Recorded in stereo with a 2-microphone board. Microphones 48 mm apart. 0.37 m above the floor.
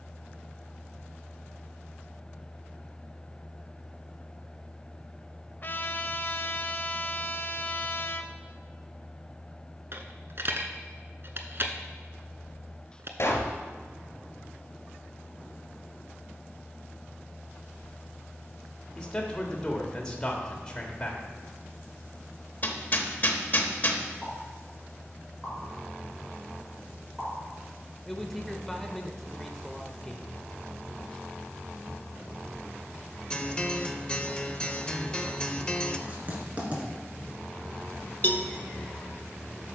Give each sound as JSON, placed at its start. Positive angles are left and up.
{"t": 5.6, "sound": "a trumpet", "side_deg": 45, "distance_m": 0.7}
{"t": 9.9, "sound": "a dropped coin", "side_deg": -55, "distance_m": 0.8}
{"t": 13.2, "sound": "a pop", "side_deg": 55, "distance_m": 1.6}
{"t": 19.0, "sound": "a man speaking", "side_deg": 15, "distance_m": 1.3}
{"t": 22.6, "sound": "hammering", "side_deg": 40, "distance_m": 1.0}
{"t": 24.2, "sound": "a pop", "side_deg": -10, "distance_m": 5.0}
{"t": 28.1, "sound": "a man speaking", "side_deg": 5, "distance_m": 0.9}
{"t": 33.3, "sound": "a guitar", "side_deg": 20, "distance_m": 0.6}
{"t": 36.1, "sound": "writing", "side_deg": -30, "distance_m": 2.0}
{"t": 38.2, "sound": "a cowbell", "side_deg": 45, "distance_m": 0.7}